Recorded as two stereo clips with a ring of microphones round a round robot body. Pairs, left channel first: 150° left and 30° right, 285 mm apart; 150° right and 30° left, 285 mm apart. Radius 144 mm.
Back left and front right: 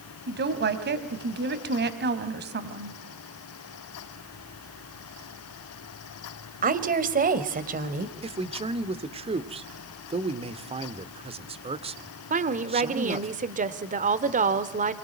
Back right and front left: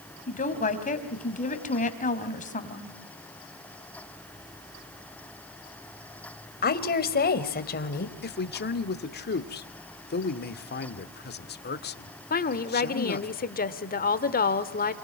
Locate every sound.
0.3 s a woman speaking: 85° right, 3.5 m
6.6 s a woman speaking: 90° right, 3 m
8.2 s a man speaking: 100° right, 1.8 m
12.3 s a woman speaking: 90° right, 2 m